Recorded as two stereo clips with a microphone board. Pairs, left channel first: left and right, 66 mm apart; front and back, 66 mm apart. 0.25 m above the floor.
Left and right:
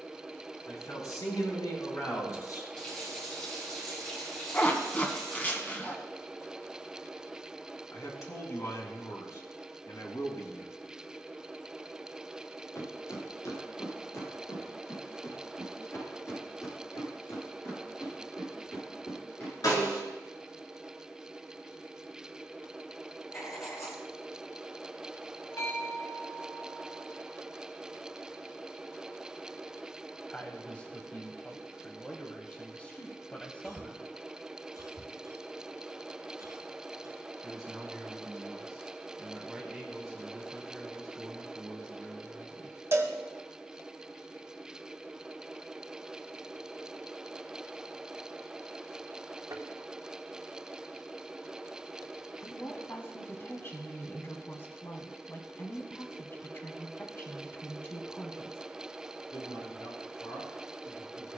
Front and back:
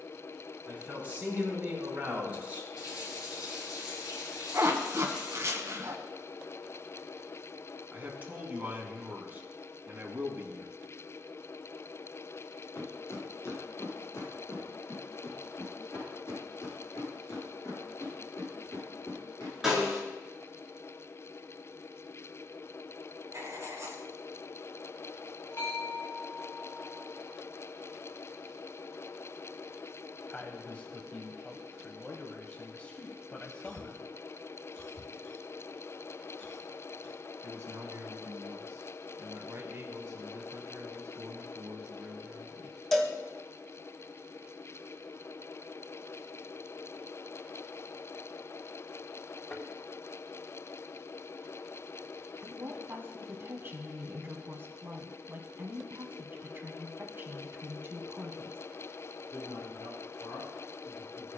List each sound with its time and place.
0.7 s a man speaking: 115° left, 5 m
2.8 s a running tap: 15° left, 5.5 m
4.5 s a zipper: 150° left, 1.8 m
7.9 s a man speaking: 120° left, 2.5 m
12.8 s footsteps: 50° left, 4 m; by 19.5 s 40° left, 12.5 m
19.6 s a snare drum: 95° left, 3.5 m
23.3 s writing: 135° left, 4 m
25.5 s a bell: 45° left, 5 m
30.3 s a man speaking: 45° left, 1.1 m
33.6 s a cough: 75° right, 3 m
37.4 s a man speaking: 170° right, 1.3 m
42.9 s a cowbell: 85° right, 1.2 m
49.5 s a thud: 50° right, 4 m
52.4 s a woman speaking: 135° left, 1.5 m
59.3 s a man speaking: 55° left, 4.5 m